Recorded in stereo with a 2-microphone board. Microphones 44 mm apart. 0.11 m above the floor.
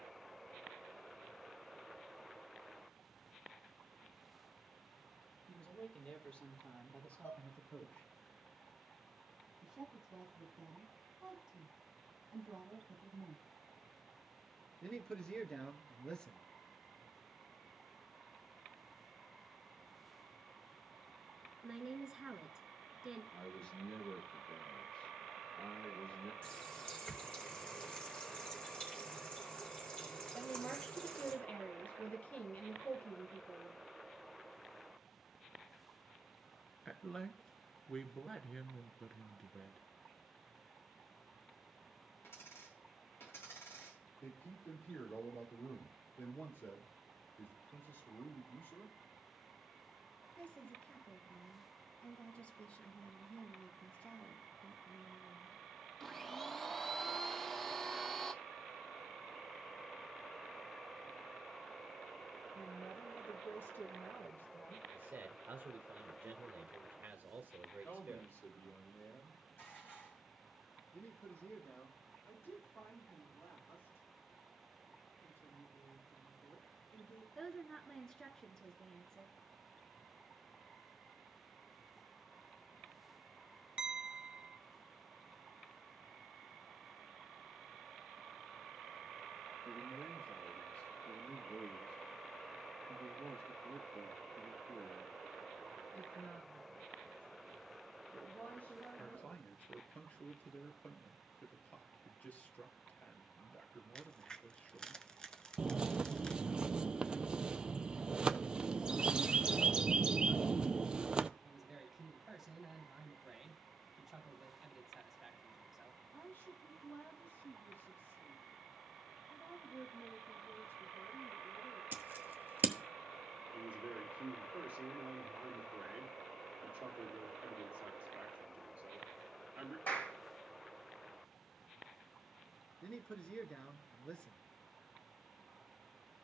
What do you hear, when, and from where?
5.5 s a man speaking: 30° left (ahead or behind), 3.5 m; by 8.1 s 40° left (ahead or behind), 2 m
7.2 s dishes clattering: 60° left (ahead or behind), 2 m
9.6 s a woman speaking: 20° right (ahead or behind), 2 m
14.8 s a man speaking: 20° left (ahead or behind), 1.4 m
21.6 s a woman speaking: 15° right (ahead or behind), 1.3 m
23.3 s a man speaking: 25° left (ahead or behind), 1.9 m
26.4 s a running tap: 20° left (ahead or behind), 3.5 m
30.3 s a woman speaking: 35° left (ahead or behind), 2.5 m
36.9 s a woman speaking: 10° left (ahead or behind), 1.1 m
42.2 s a dropped coin: 70° left (ahead or behind), 5 m
44.2 s a man speaking: 65° left (ahead or behind), 4 m
50.4 s a woman speaking: 35° left (ahead or behind), 2.5 m
56.0 s a blender: 10° left (ahead or behind), 0.8 m
62.5 s a woman speaking: 60° left (ahead or behind), 3 m
64.9 s a man speaking: 45° right (ahead or behind), 1.4 m
67.8 s a man speaking: 65° left (ahead or behind), 4.5 m
69.6 s dishes clattering: 55° left (ahead or behind), 4.5 m
70.9 s a man speaking: 50° left (ahead or behind), 3 m
72.2 s a woman speaking: 75° left (ahead or behind), 6.5 m
77.3 s a woman speaking: 15° left (ahead or behind), 1.1 m
83.8 s a clink: 25° right (ahead or behind), 0.7 m
89.7 s a man speaking: 30° left (ahead or behind), 3.5 m
95.9 s a woman speaking: 50° left (ahead or behind), 5.5 m
99.0 s a man speaking: 35° left (ahead or behind), 1.8 m
104.0 s a crack: 20° left (ahead or behind), 0.9 m
105.6 s a bird: 20° right (ahead or behind), 0.6 m
111.4 s a man speaking: 10° right (ahead or behind), 2.5 m
116.1 s a woman speaking: 70° left (ahead or behind), 3.5 m
121.9 s scissors: 50° right (ahead or behind), 1.1 m
123.5 s a man speaking: 25° right (ahead or behind), 2.5 m
129.9 s a clap: 50° left (ahead or behind), 4.5 m
132.8 s a man speaking: 20° left (ahead or behind), 1.1 m